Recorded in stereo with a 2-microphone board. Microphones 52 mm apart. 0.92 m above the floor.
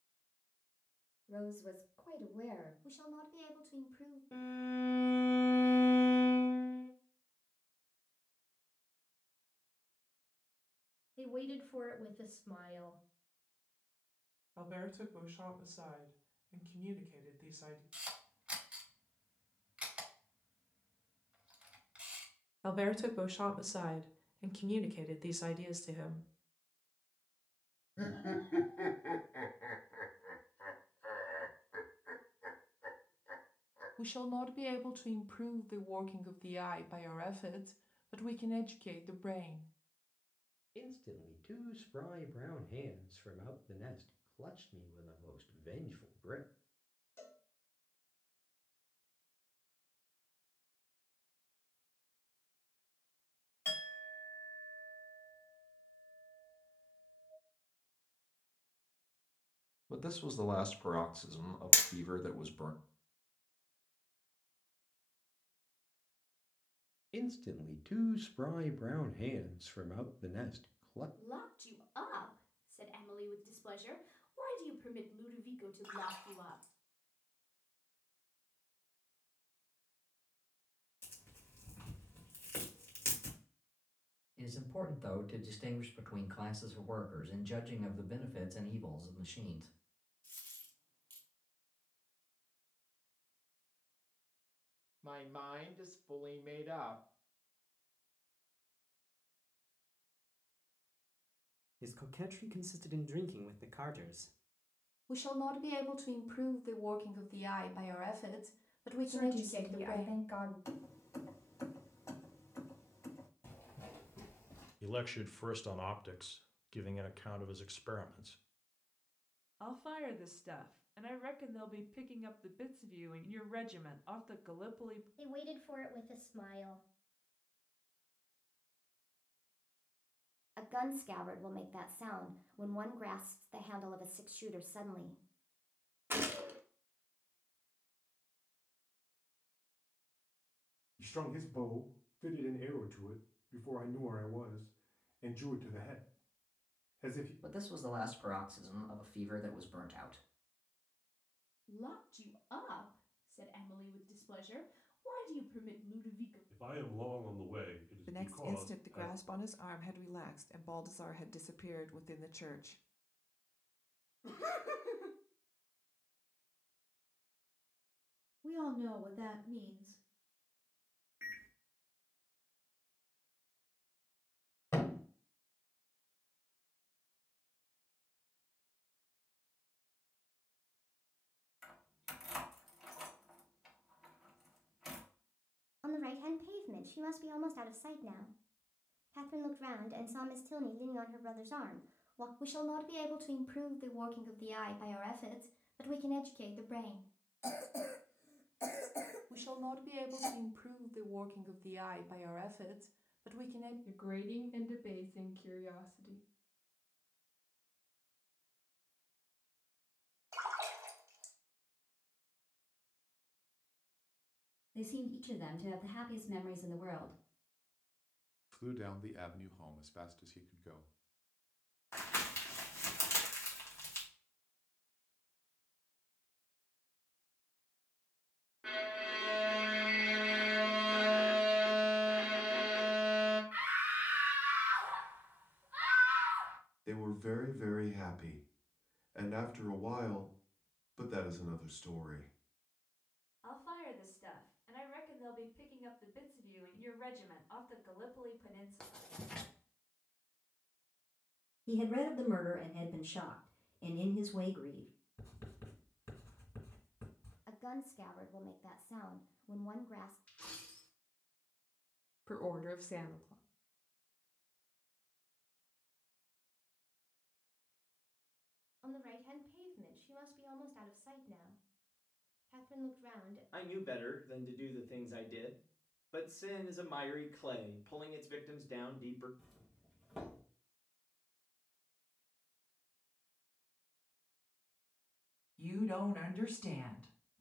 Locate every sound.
1.3 s a woman speaking: 55° left (ahead or behind), 1.2 m
2.8 s a woman speaking: 50° left (ahead or behind), 1.4 m
4.3 s a violin: 40° left (ahead or behind), 1.1 m
11.2 s a woman speaking: 25° left (ahead or behind), 1.1 m
14.6 s a woman speaking: 30° right (ahead or behind), 1.3 m
17.9 s a camera shutter: 20° right (ahead or behind), 2.0 m
22.6 s a woman speaking: 5° right (ahead or behind), 0.7 m
28.0 s laughter: 40° left (ahead or behind), 1.0 m
34.0 s a woman speaking: 30° left (ahead or behind), 0.6 m
40.8 s a man speaking: 20° left (ahead or behind), 0.7 m
47.2 s a cowbell: 55° left (ahead or behind), 1.5 m
53.6 s a clink: 50° left (ahead or behind), 1.3 m
59.9 s a man speaking: 20° left (ahead or behind), 0.6 m
61.7 s hammering: 40° left (ahead or behind), 0.6 m
67.1 s a man speaking: 5° left (ahead or behind), 0.6 m
71.2 s a woman speaking: 40° left (ahead or behind), 1.1 m
75.8 s a splash: 30° right (ahead or behind), 1.3 m
81.0 s tearing paper: 55° left (ahead or behind), 1.4 m
84.4 s a man speaking: 5° left (ahead or behind), 1.5 m
90.2 s a dropped coin: 40° left (ahead or behind), 1.1 m
95.0 s a woman speaking: 25° right (ahead or behind), 0.8 m
101.8 s a man speaking: 60° right (ahead or behind), 0.6 m
105.1 s a woman speaking: 60° left (ahead or behind), 1.1 m
109.1 s a woman speaking: 55° left (ahead or behind), 1.3 m
110.7 s keys jangling: 65° left (ahead or behind), 0.7 m
113.4 s footsteps: 55° left (ahead or behind), 1.9 m; by 114.7 s 65° left (ahead or behind), 2 m
114.8 s a man speaking: 5° left (ahead or behind), 0.5 m
119.6 s a woman speaking: 10° right (ahead or behind), 0.6 m
125.2 s a woman speaking: 20° left (ahead or behind), 1.0 m
130.6 s a woman speaking: 30° right (ahead or behind), 0.7 m
136.1 s a gunshot: 50° right (ahead or behind), 0.7 m
141.0 s a man speaking: 55° left (ahead or behind), 1.4 m
147.4 s a man speaking: 20° right (ahead or behind), 1.4 m
151.7 s a woman speaking: 70° left (ahead or behind), 0.8 m
156.5 s a man speaking: 30° right (ahead or behind), 1.2 m
158.1 s a woman speaking: 65° left (ahead or behind), 0.5 m
164.2 s laughter: 70° left (ahead or behind), 1.0 m
168.4 s a woman speaking: 35° right (ahead or behind), 1.0 m
171.2 s a microwave: 55° right (ahead or behind), 1.0 m
174.7 s a thud: 60° left (ahead or behind), 1.1 m
181.6 s keys jangling: centre (ahead or behind), 1.3 m
185.8 s a woman speaking: 55° right (ahead or behind), 0.7 m
192.4 s a woman speaking: 35° left (ahead or behind), 0.8 m
197.4 s a cough: 50° left (ahead or behind), 0.9 m
199.3 s a woman speaking: 50° right (ahead or behind), 0.6 m
203.8 s a woman speaking: 55° left (ahead or behind), 1.5 m
210.3 s a splash: 75° right (ahead or behind), 1.2 m
214.8 s a woman speaking: 55° left (ahead or behind), 1.9 m
218.5 s a man speaking: 5° left (ahead or behind), 0.5 m
221.9 s crumpling: 60° left (ahead or behind), 1.4 m
228.6 s a violin: 10° right (ahead or behind), 0.8 m
233.5 s a scream: 35° right (ahead or behind), 1.0 m
236.9 s a man speaking: centre (ahead or behind), 1.5 m
243.4 s a woman speaking: 55° left (ahead or behind), 2.5 m
248.8 s writing: 15° left (ahead or behind), 0.9 m
251.7 s a woman speaking: 45° left (ahead or behind), 1.1 m
255.2 s writing: 60° left (ahead or behind), 2.5 m
257.5 s a woman speaking: 60° left (ahead or behind), 0.5 m
260.3 s a dropped coin: 25° left (ahead or behind), 1.0 m
262.3 s a woman speaking: 25° left (ahead or behind), 0.6 m
268.8 s a woman speaking: 25° right (ahead or behind), 1.4 m
273.5 s a man speaking: 75° left (ahead or behind), 1.5 m
279.4 s a doorbell: centre (ahead or behind), 1.5 m
285.6 s a woman speaking: 25° left (ahead or behind), 1.8 m